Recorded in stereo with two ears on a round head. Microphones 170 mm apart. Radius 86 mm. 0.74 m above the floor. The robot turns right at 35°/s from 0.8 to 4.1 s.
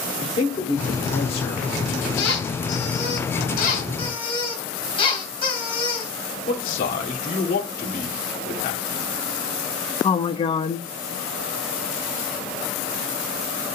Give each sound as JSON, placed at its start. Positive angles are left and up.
{"t": 0.2, "sound": "a man speaking", "side_deg": 35, "distance_m": 1.6}
{"t": 2.2, "sound": "a squeak", "azimuth_deg": 80, "distance_m": 3.0}
{"t": 6.5, "sound": "a man speaking", "side_deg": 45, "distance_m": 2.0}
{"t": 10.0, "sound": "a woman speaking", "side_deg": 25, "distance_m": 0.5}